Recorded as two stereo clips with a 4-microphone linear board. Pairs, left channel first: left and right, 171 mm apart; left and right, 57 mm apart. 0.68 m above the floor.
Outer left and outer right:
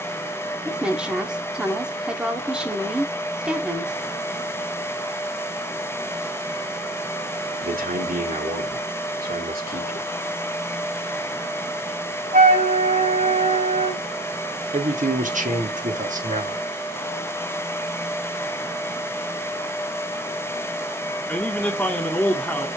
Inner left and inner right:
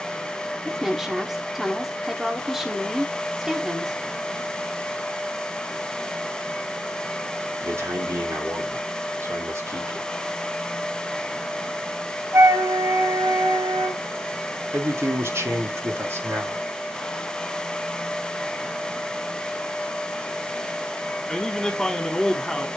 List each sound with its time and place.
0.7 s a woman speaking: 5° right (ahead or behind), 1.3 m
7.6 s a man speaking: 55° right (ahead or behind), 2 m
12.3 s a flute: 50° right (ahead or behind), 1.5 m
14.7 s a man speaking: 50° right (ahead or behind), 1.4 m
21.3 s a man speaking: 5° left (ahead or behind), 1.8 m